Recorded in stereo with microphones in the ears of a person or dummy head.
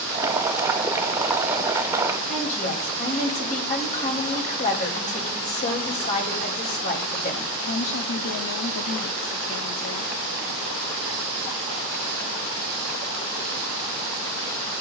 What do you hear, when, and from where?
0.1 s boiling: 10° right (ahead or behind), 0.7 m
2.3 s a woman speaking: 40° left (ahead or behind), 2.5 m
7.6 s a woman speaking: 70° left (ahead or behind), 0.6 m